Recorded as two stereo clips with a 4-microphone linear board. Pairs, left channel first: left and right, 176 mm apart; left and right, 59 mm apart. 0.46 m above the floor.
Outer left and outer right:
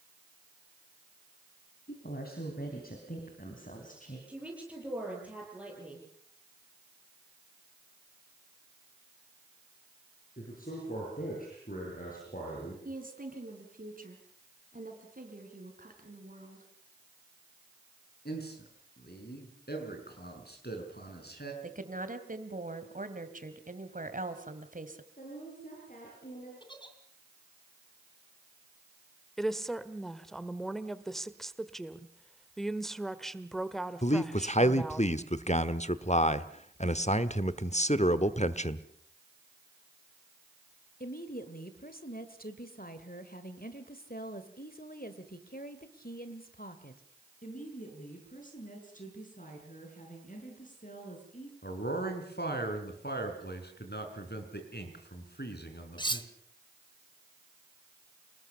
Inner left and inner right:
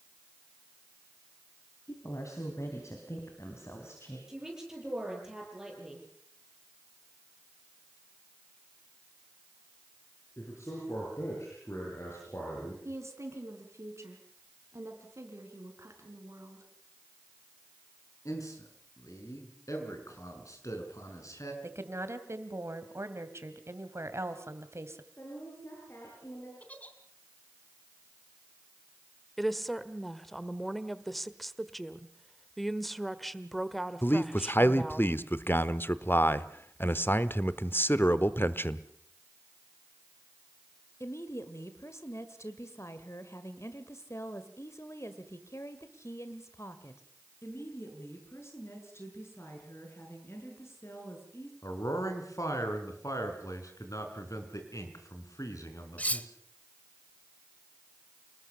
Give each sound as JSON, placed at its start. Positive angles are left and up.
{"t": 1.9, "sound": "a woman speaking", "side_deg": 65, "distance_m": 4.0}
{"t": 4.3, "sound": "a woman speaking", "side_deg": -5, "distance_m": 10.0}
{"t": 10.4, "sound": "a man speaking", "side_deg": 55, "distance_m": 7.0}
{"t": 12.8, "sound": "a woman speaking", "side_deg": -55, "distance_m": 5.0}
{"t": 18.2, "sound": "a man speaking", "side_deg": 65, "distance_m": 6.5}
{"t": 21.6, "sound": "a woman speaking", "side_deg": -50, "distance_m": 2.5}
{"t": 25.1, "sound": "a woman speaking", "side_deg": 50, "distance_m": 7.5}
{"t": 26.6, "sound": "a giggle", "side_deg": 25, "distance_m": 3.0}
{"t": 29.4, "sound": "a woman speaking", "side_deg": 0, "distance_m": 1.3}
{"t": 34.0, "sound": "a man speaking", "side_deg": 40, "distance_m": 1.0}
{"t": 41.0, "sound": "a woman speaking", "side_deg": 55, "distance_m": 1.7}
{"t": 47.4, "sound": "a woman speaking", "side_deg": 50, "distance_m": 7.5}
{"t": 51.6, "sound": "a man speaking", "side_deg": 70, "distance_m": 4.5}
{"t": 56.0, "sound": "cutlery clinking", "side_deg": 25, "distance_m": 1.0}